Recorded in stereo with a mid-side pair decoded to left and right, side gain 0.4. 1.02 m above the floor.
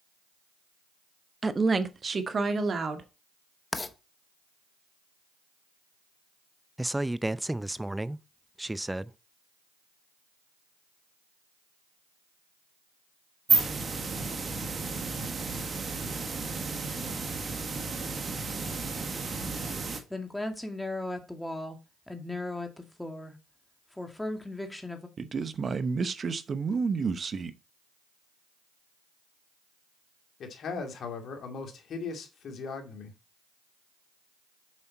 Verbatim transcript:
At length she cried aloud. "I saw you dancing this morning," she said. Then glancing narrow at the wall and narrow at the floor, for firm conviction of a... "It is my mistress the moon you see." It has, however, a most hideous physiognomy.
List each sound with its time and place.
1.4 s a woman speaking: 20° right, 0.8 m; by 3.1 s 45° right, 2 m
3.7 s writing: 20° left, 0.9 m
6.8 s a man speaking: 10° right, 0.5 m
13.5 s a hiss: 40° right, 1.6 m
20.1 s a woman speaking: 10° left, 2 m
25.2 s a man speaking: 45° right, 0.8 m
30.4 s a man speaking: 65° left, 2 m